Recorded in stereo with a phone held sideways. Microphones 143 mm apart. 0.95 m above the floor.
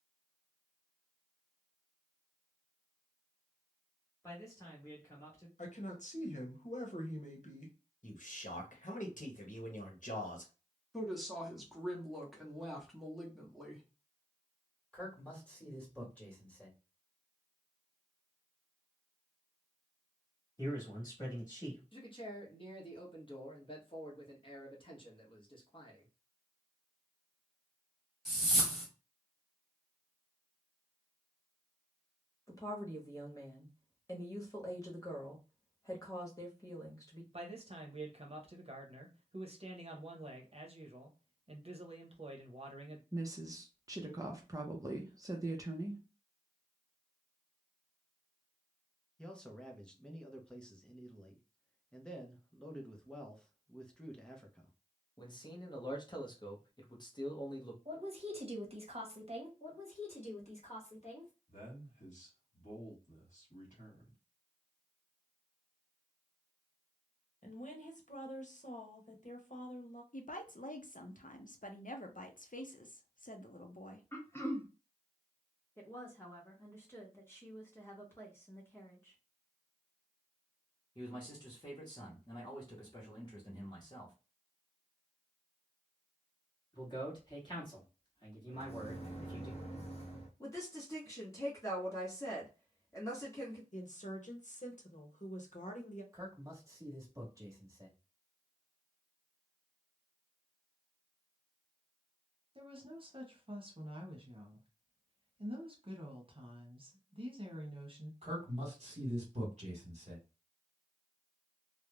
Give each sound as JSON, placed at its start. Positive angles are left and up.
{"t": 4.2, "sound": "a man speaking", "side_deg": 20, "distance_m": 1.5}
{"t": 5.6, "sound": "a man speaking", "side_deg": 60, "distance_m": 0.8}
{"t": 8.0, "sound": "a man speaking", "side_deg": 65, "distance_m": 0.8}
{"t": 10.9, "sound": "a woman speaking", "side_deg": 0, "distance_m": 0.9}
{"t": 14.9, "sound": "a man speaking", "side_deg": 10, "distance_m": 1.5}
{"t": 20.6, "sound": "a man speaking", "side_deg": 25, "distance_m": 1.6}
{"t": 21.9, "sound": "a man speaking", "side_deg": 35, "distance_m": 1.0}
{"t": 28.2, "sound": "a whoosh", "side_deg": -5, "distance_m": 1.3}
{"t": 32.5, "sound": "a woman speaking", "side_deg": 25, "distance_m": 1.0}
{"t": 37.3, "sound": "a man speaking", "side_deg": -45, "distance_m": 0.8}
{"t": 43.1, "sound": "a woman speaking", "side_deg": -25, "distance_m": 0.6}
{"t": 49.2, "sound": "a man speaking", "side_deg": 5, "distance_m": 0.5}
{"t": 55.2, "sound": "a man speaking", "side_deg": 30, "distance_m": 0.7}
{"t": 57.9, "sound": "a woman speaking", "side_deg": -45, "distance_m": 0.9}
{"t": 59.6, "sound": "a woman speaking", "side_deg": 50, "distance_m": 1.3}
{"t": 61.5, "sound": "a man speaking", "side_deg": 60, "distance_m": 1.4}
{"t": 67.4, "sound": "a woman speaking", "side_deg": 60, "distance_m": 0.8}
{"t": 70.1, "sound": "a woman speaking", "side_deg": 70, "distance_m": 0.5}
{"t": 74.1, "sound": "throat clearing", "side_deg": 15, "distance_m": 0.6}
{"t": 75.8, "sound": "a woman speaking", "side_deg": 15, "distance_m": 0.9}
{"t": 81.0, "sound": "a man speaking", "side_deg": 30, "distance_m": 0.9}
{"t": 86.7, "sound": "a man speaking", "side_deg": 30, "distance_m": 1.3}
{"t": 88.5, "sound": "a microwave", "side_deg": 45, "distance_m": 0.7}
{"t": 90.4, "sound": "a woman speaking", "side_deg": 20, "distance_m": 1.1}
{"t": 93.7, "sound": "a woman speaking", "side_deg": 60, "distance_m": 0.7}
{"t": 96.1, "sound": "a man speaking", "side_deg": -20, "distance_m": 1.2}
{"t": 102.5, "sound": "a woman speaking", "side_deg": -40, "distance_m": 0.9}
{"t": 108.2, "sound": "a man speaking", "side_deg": -50, "distance_m": 1.4}